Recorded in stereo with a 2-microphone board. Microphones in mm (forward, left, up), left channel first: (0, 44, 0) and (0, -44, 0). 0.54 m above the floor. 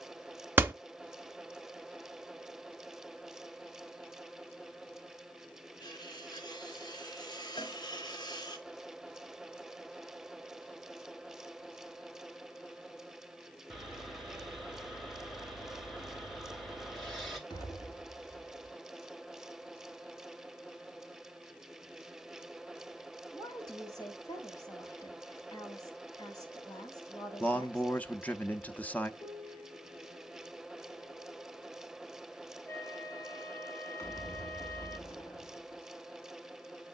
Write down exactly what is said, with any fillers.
Why do you say feathers, Uncle? Alice asked at last, while they Long sat. boars were driven into the side.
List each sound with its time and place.
0.6 s a door slam: 25° right (ahead or behind), 0.7 m
5.8 s cutlery clinking: 55° left (ahead or behind), 4 m
7.6 s a cowbell: 80° left, 1.4 m
13.7 s sawing: centre (ahead or behind), 2 m
17.5 s an explosion: 50° left (ahead or behind), 4 m
23.3 s a woman speaking: 45° left (ahead or behind), 3 m
27.4 s a man speaking: 20° left (ahead or behind), 0.6 m
29.2 s a piano: 70° left (ahead or behind), 3.5 m
32.7 s a flute: 35° left (ahead or behind), 1.9 m
34.0 s a squeak: 30° left (ahead or behind), 3 m